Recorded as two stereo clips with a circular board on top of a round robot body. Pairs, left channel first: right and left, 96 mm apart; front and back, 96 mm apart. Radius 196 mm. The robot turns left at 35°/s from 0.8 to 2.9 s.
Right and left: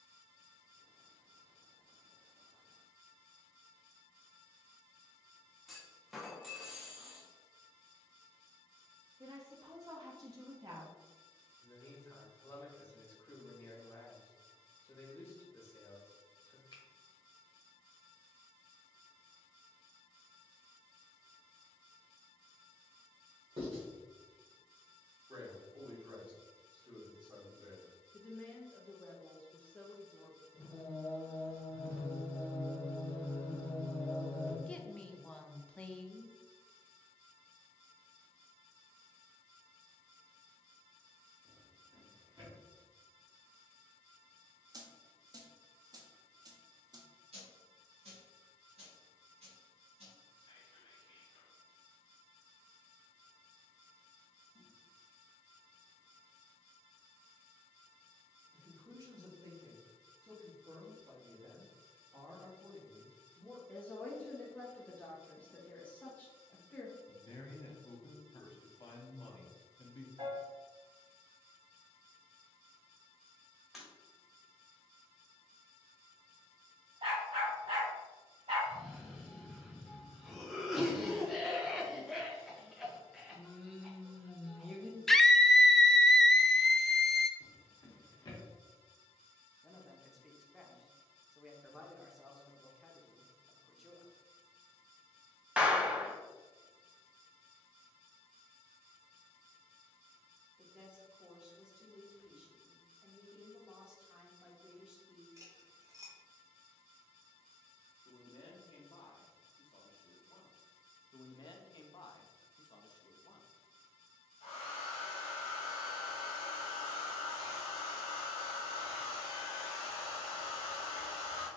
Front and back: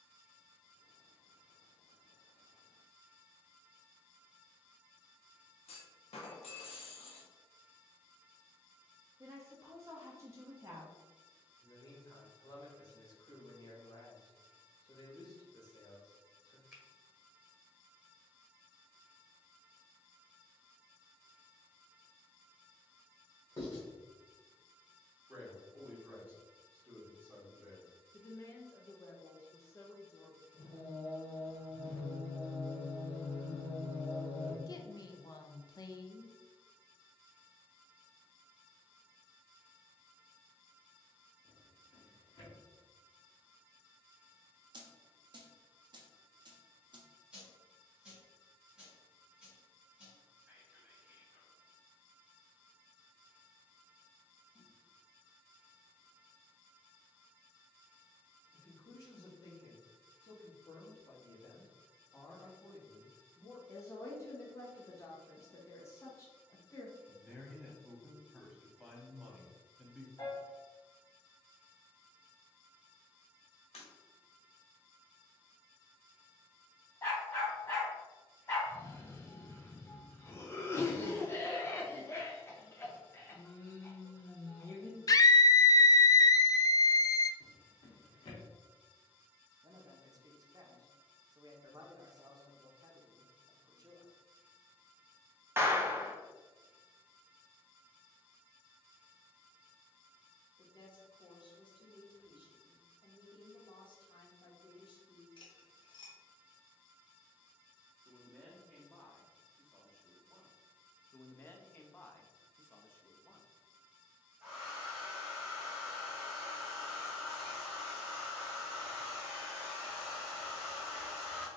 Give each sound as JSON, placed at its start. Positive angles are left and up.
{"t": 5.7, "sound": "a clunk", "azimuth_deg": 0, "distance_m": 0.6}
{"t": 9.2, "sound": "a woman speaking", "azimuth_deg": 130, "distance_m": 0.8}
{"t": 11.6, "sound": "a man speaking", "azimuth_deg": -30, "distance_m": 1.5}
{"t": 16.7, "sound": "a finger snap", "azimuth_deg": -95, "distance_m": 1.5}
{"t": 23.6, "sound": "writing", "azimuth_deg": 70, "distance_m": 1.6}
{"t": 25.3, "sound": "a man speaking", "azimuth_deg": 115, "distance_m": 2.0}
{"t": 28.1, "sound": "a woman speaking", "azimuth_deg": -30, "distance_m": 0.8}
{"t": 30.6, "sound": "singing", "azimuth_deg": -15, "distance_m": 1.0}
{"t": 34.7, "sound": "a woman speaking", "azimuth_deg": -15, "distance_m": 0.7}
{"t": 41.5, "sound": "a drawer", "azimuth_deg": 40, "distance_m": 1.1}
{"t": 44.7, "sound": "a dropped coin", "azimuth_deg": 140, "distance_m": 0.5}
{"t": 47.3, "sound": "a dropped coin", "azimuth_deg": 100, "distance_m": 1.4}
{"t": 50.4, "sound": "whispering", "azimuth_deg": -110, "distance_m": 1.3}
{"t": 54.5, "sound": "a snare drum", "azimuth_deg": 100, "distance_m": 1.7}
{"t": 58.5, "sound": "a man speaking", "azimuth_deg": 50, "distance_m": 1.2}
{"t": 63.7, "sound": "a woman speaking", "azimuth_deg": -30, "distance_m": 1.1}
{"t": 67.1, "sound": "a man speaking", "azimuth_deg": -100, "distance_m": 1.6}
{"t": 70.2, "sound": "a piano", "azimuth_deg": 50, "distance_m": 1.3}
{"t": 73.7, "sound": "breaking glass", "azimuth_deg": 0, "distance_m": 1.4}
{"t": 77.0, "sound": "a dog barking", "azimuth_deg": 65, "distance_m": 1.8}
{"t": 78.7, "sound": "a cough", "azimuth_deg": 5, "distance_m": 0.9}
{"t": 85.1, "sound": "a scream", "azimuth_deg": -5, "distance_m": 0.6}
{"t": 87.4, "sound": "a drawer", "azimuth_deg": -40, "distance_m": 0.8}
{"t": 89.6, "sound": "a man speaking", "azimuth_deg": 175, "distance_m": 0.9}
{"t": 95.6, "sound": "a clap", "azimuth_deg": 155, "distance_m": 0.9}
{"t": 100.6, "sound": "a woman speaking", "azimuth_deg": 10, "distance_m": 1.4}
{"t": 105.4, "sound": "cutlery clinking", "azimuth_deg": 35, "distance_m": 0.8}
{"t": 108.0, "sound": "a man speaking", "azimuth_deg": -85, "distance_m": 1.0}
{"t": 111.1, "sound": "a man speaking", "azimuth_deg": -65, "distance_m": 0.7}
{"t": 114.4, "sound": "a hair dryer", "azimuth_deg": -100, "distance_m": 0.6}